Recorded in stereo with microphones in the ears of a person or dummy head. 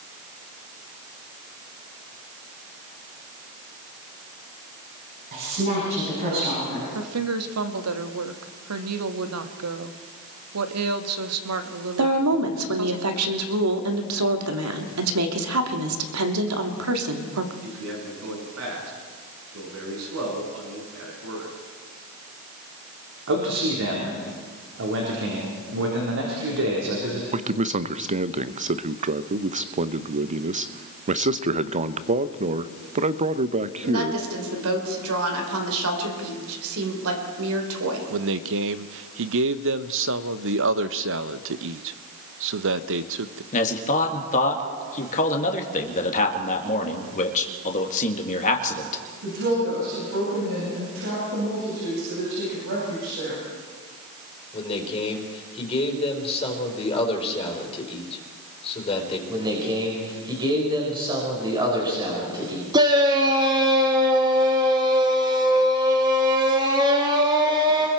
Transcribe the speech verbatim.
I snatched at the first offer. Her fingers fumbled at her work. Her needle would not go. What ailed so smart a little? There are moments when the affections rule and absorb the man, and make his happiness dependent on a person or... If you have to go fast, go very slow on the emphatic word. Out to sea then. A winter came. Within the next few days I visited... Quite a misunderstanding, said Hoopdriver with splendid readiness. My sister had gone to Bognor, but I brought her back here. In that distance, the boats drawn upon the sheltered beach seemed like mere toy. When they came, he gave them some of the other salad to eat, so that they took the... And as he thought and thought, he recalled another thing that had happened that morning, which, although it seemed a mere accident... The drill ghost had broken in and trapped the multitudes that had taken refuge there. When they came, he gave them some of the other salad to eat, so that they... When they came, he gave them some of the other salad to eat.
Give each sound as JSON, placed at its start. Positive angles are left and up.
{"t": 5.3, "sound": "a woman speaking", "side_deg": -45, "distance_m": 8.0}
{"t": 7.0, "sound": "a woman speaking", "side_deg": -85, "distance_m": 1.9}
{"t": 12.0, "sound": "a woman speaking", "side_deg": -80, "distance_m": 2.5}
{"t": 17.6, "sound": "a man speaking", "side_deg": -80, "distance_m": 10.0}
{"t": 23.3, "sound": "a man speaking", "side_deg": -65, "distance_m": 4.0}
{"t": 27.3, "sound": "a man speaking", "side_deg": -35, "distance_m": 0.7}
{"t": 33.8, "sound": "a woman speaking", "side_deg": -80, "distance_m": 4.5}
{"t": 38.1, "sound": "a man speaking", "side_deg": -65, "distance_m": 0.9}
{"t": 43.5, "sound": "a man speaking", "side_deg": 40, "distance_m": 2.0}
{"t": 49.2, "sound": "a woman speaking", "side_deg": -65, "distance_m": 9.5}
{"t": 54.5, "sound": "a man speaking", "side_deg": 30, "distance_m": 4.0}
{"t": 59.3, "sound": "a man speaking", "side_deg": -20, "distance_m": 5.0}
{"t": 62.7, "sound": "a shout", "side_deg": -25, "distance_m": 2.5}